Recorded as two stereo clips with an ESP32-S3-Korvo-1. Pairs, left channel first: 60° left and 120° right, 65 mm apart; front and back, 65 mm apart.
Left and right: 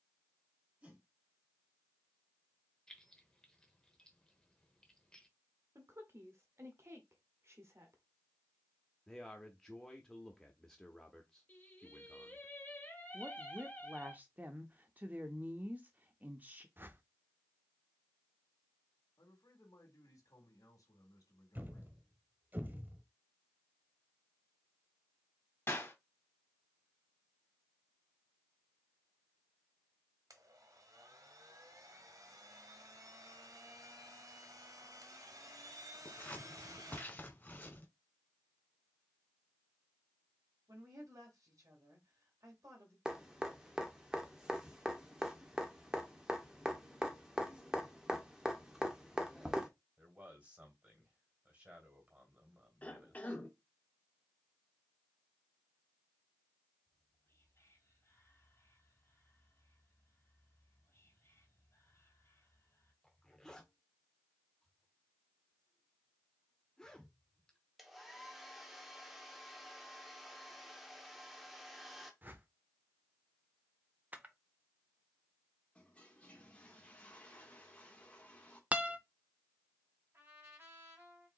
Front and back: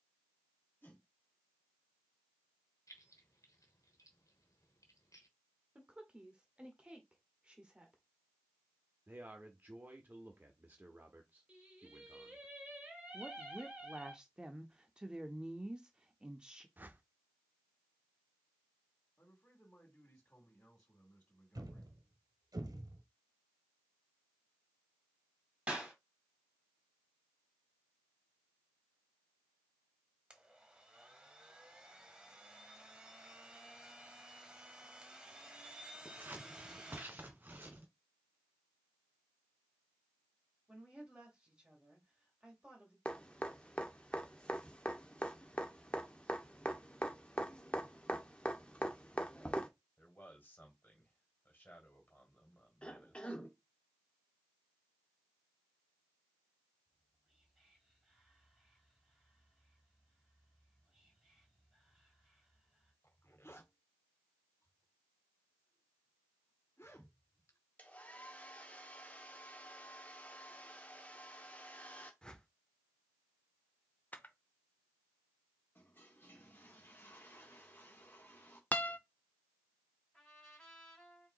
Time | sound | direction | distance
0.8 | a whoosh | 55° right | 2.5 m
2.9 | keys jangling | 15° right | 1.0 m
5.8 | a woman speaking | 110° right | 1.4 m
9.1 | a man speaking | 135° left | 0.8 m
11.5 | singing | 115° left | 1.7 m
13.1 | a woman speaking | 120° right | 0.7 m
16.8 | a whoosh | 140° right | 0.6 m
19.2 | a man speaking | 65° left | 2 m
21.6 | a thud | straight behind | 0.8 m
25.7 | a clap | 110° left | 2.5 m
30.3 | a blender | 105° right | 1.0 m
36.0 | scissors | 120° left | 1.3 m
40.7 | a woman speaking | 110° right | 2 m
43.0 | dripping | 55° right | 1.0 m
50.0 | a man speaking | 55° right | 2.5 m
52.8 | a cough | 40° left | 1.1 m
56.9 | whispering | 95° left | 2.5 m
63.0 | a zipper | 15° right | 1.0 m
67.8 | a hair dryer | 35° right | 0.9 m
72.2 | a whoosh | 70° right | 0.7 m
74.1 | a camera shutter | 60° right | 0.7 m
75.8 | a toilet flushing | 10° left | 1.4 m
78.7 | a guitar | 60° right | 0.6 m
80.1 | a trumpet | 80° right | 2.5 m